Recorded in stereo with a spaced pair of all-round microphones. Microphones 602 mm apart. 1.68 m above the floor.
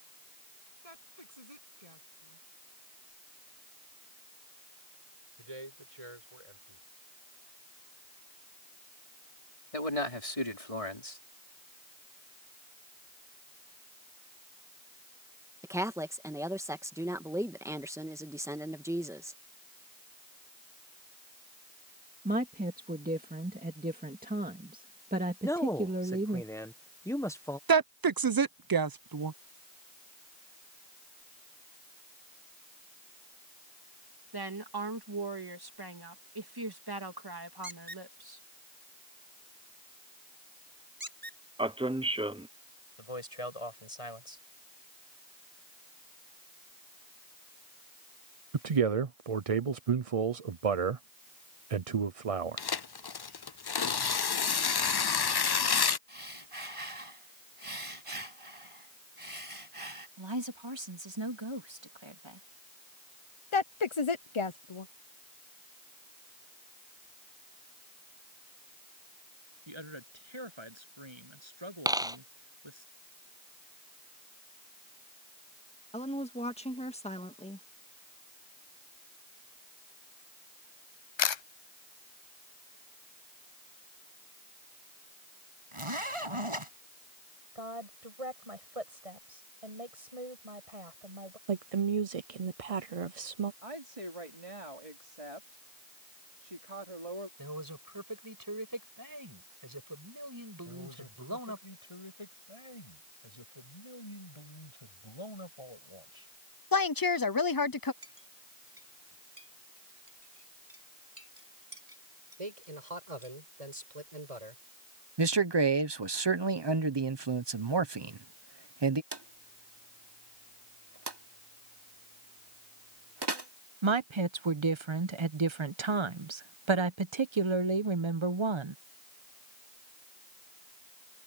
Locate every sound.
0.8 s a woman speaking: 80° right
5.4 s a man speaking: 70° right (ahead or behind)
9.7 s a man speaking: 70° left (ahead or behind)
15.6 s a woman speaking: 5° right (ahead or behind)
22.2 s a woman speaking: 15° right (ahead or behind)
25.4 s a man speaking: 5° left (ahead or behind)
27.7 s a woman speaking: 40° right (ahead or behind)
34.3 s a woman speaking: 40° right (ahead or behind)
37.6 s a squeak: 35° right (ahead or behind)
41.6 s a man speaking: 10° right (ahead or behind)
43.0 s a man speaking: 65° left (ahead or behind)
48.5 s a man speaking: 70° right (ahead or behind)
52.6 s tearing paper: 45° left (ahead or behind)
56.1 s breathing: 65° right (ahead or behind)
60.2 s a woman speaking: 50° right (ahead or behind)
63.5 s a woman speaking: 55° left (ahead or behind)
69.7 s a man speaking: 50° right (ahead or behind)
71.8 s a dropped coin: 5° right (ahead or behind)
75.9 s a woman speaking: 10° left (ahead or behind)
81.2 s a camera shutter: 55° left (ahead or behind)
85.7 s a zipper: 60° right (ahead or behind)
87.5 s a woman speaking: 80° right
91.5 s a woman speaking: 70° right (ahead or behind)
93.6 s a woman speaking: 65° right (ahead or behind)
97.4 s a man speaking: 35° right (ahead or behind)
100.7 s a man speaking: 55° left (ahead or behind)
106.7 s a woman speaking: 35° left (ahead or behind)
108.0 s a clink: 65° right (ahead or behind)
112.4 s a man speaking: 85° right
115.2 s a man speaking: 45° right (ahead or behind)
119.1 s a drawer: 40° right (ahead or behind)
123.8 s a woman speaking: 55° right (ahead or behind)